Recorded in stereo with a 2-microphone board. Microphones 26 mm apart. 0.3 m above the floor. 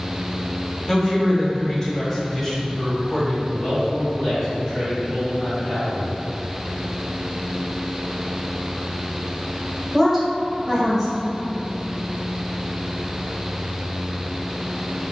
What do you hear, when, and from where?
0.9 s a woman speaking: 20° left (ahead or behind), 1.4 m
3.5 s a man speaking: 5° right (ahead or behind), 2.0 m
9.9 s a woman speaking: 5° right (ahead or behind), 1.0 m